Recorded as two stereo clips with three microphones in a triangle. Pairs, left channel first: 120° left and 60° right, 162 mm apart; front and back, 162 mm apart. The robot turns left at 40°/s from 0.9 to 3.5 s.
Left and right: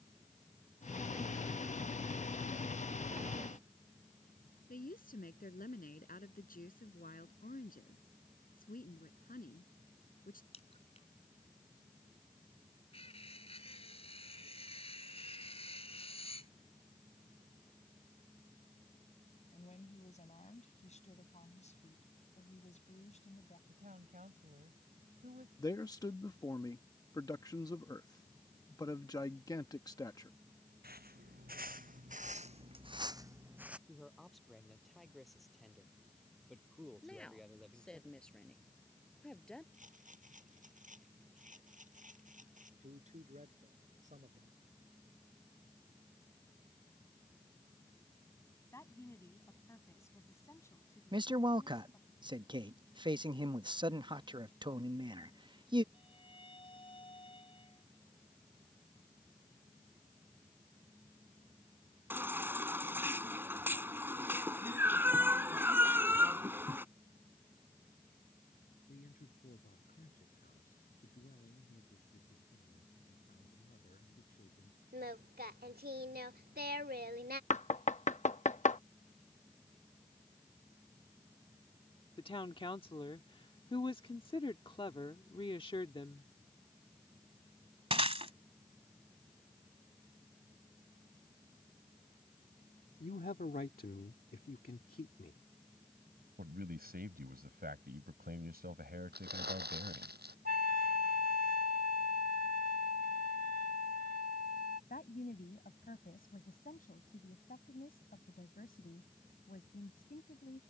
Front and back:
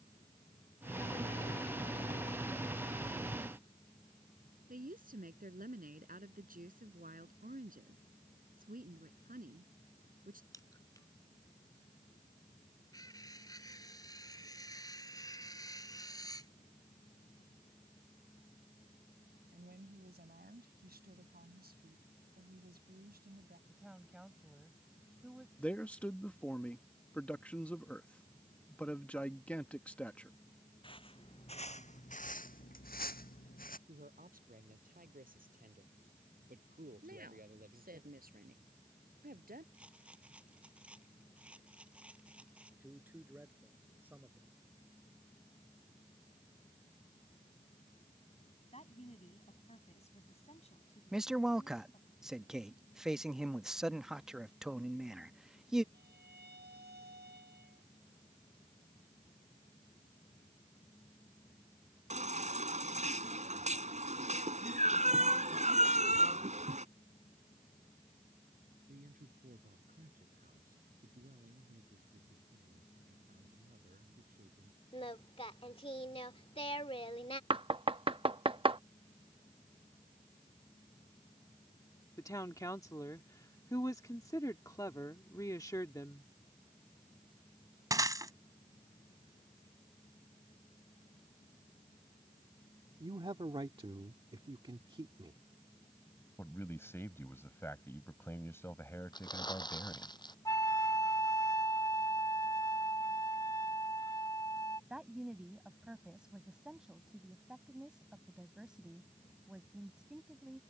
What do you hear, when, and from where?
4.7 s a woman speaking: 150° left
10.5 s a crack: 70° left
12.9 s cutlery clinking: 70° left
19.5 s a woman speaking: 165° left
23.7 s a woman speaking: 95° right
25.6 s a man speaking: 75° left
30.8 s footsteps: 55° right; by 33.8 s 25° left
33.9 s a man speaking: 150° right
37.0 s a woman speaking: 155° right
39.7 s a rattle: 95° right
42.8 s a man speaking: 100° right
48.7 s a woman speaking: 50° left
51.1 s a man speaking: 95° right
55.9 s a violin: straight behind
62.1 s a baby crying: 135° right
68.9 s a man speaking: 150° left
74.9 s singing: 50° right
77.5 s knocking: 135° left
82.2 s a woman speaking: 70° left
87.9 s breaking glass: 110° right
93.0 s a man speaking: 125° left
96.4 s a man speaking: 75° right
99.1 s crumpling: 65° right
100.5 s a flute: 65° right
104.9 s a woman speaking: 95° left